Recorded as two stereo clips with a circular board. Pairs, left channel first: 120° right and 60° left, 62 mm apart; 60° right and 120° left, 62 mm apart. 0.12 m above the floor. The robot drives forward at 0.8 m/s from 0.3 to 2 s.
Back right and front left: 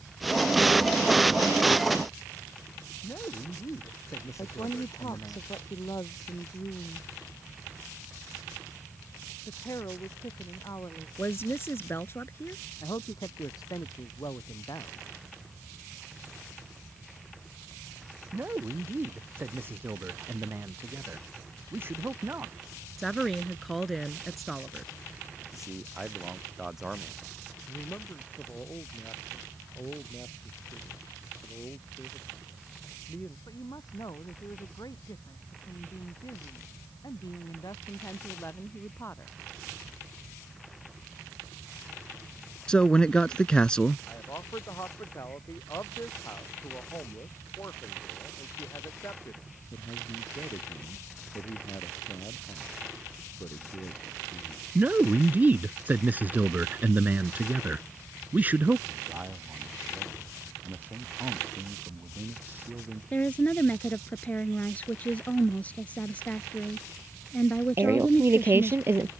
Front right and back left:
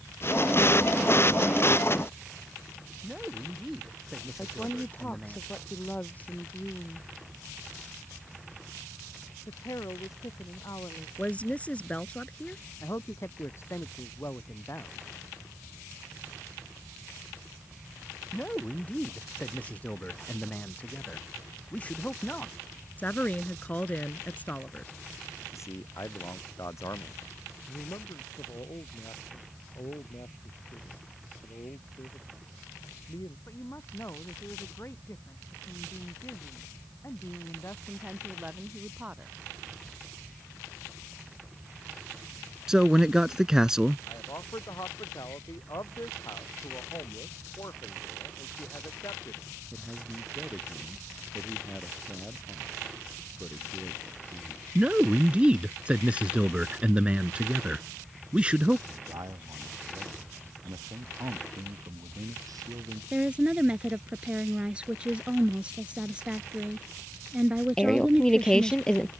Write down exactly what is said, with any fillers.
No, indeed. Like one who talks of what he loves in dreams. The peril was quickening hourly. Was Missus Belthrop here? I hope you kept your expenditures well within bounds. No, indeed, said Missus Milburn and the man together. We should hope not. Savareen had called in at Stolliver. See, I belong to God's army. Remembrance of our old master, our old master's spirit, and our old service. Me and but you must know that there is a great difference between being busy and being in dusk from ten to eleven Hewitt Potter. So when it got to the castle, I have offered the hospitality of this house to a homeless orphan girl, and she has accepted it. It has been said of him that he had a sad past, but a good future. No, indeed, said Missus Dilbert and the man together. We should hope. Dial on its flame, and a faint hum came from within its shielding. There is another method of preparing rice which is almost as satisfactory, and by which aerial communication is isn't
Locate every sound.
3.0 s a man speaking: 155° right
4.4 s a woman speaking: 125° right
9.5 s a woman speaking: 90° right
11.2 s a woman speaking: 115° right
12.8 s a man speaking: 105° right
18.3 s a man speaking: 5° left
23.0 s a woman speaking: 30° right
25.5 s a man speaking: 25° right
27.7 s a man speaking: 55° right
33.5 s a woman speaking: 105° right
37.9 s a woman speaking: 170° right
42.7 s a man speaking: 175° right
44.1 s a man speaking: 80° right
49.7 s a man speaking: 145° right
54.8 s a man speaking: 70° left
58.9 s a man speaking: 115° left
63.1 s a woman speaking: 175° right
67.8 s a woman speaking: 15° left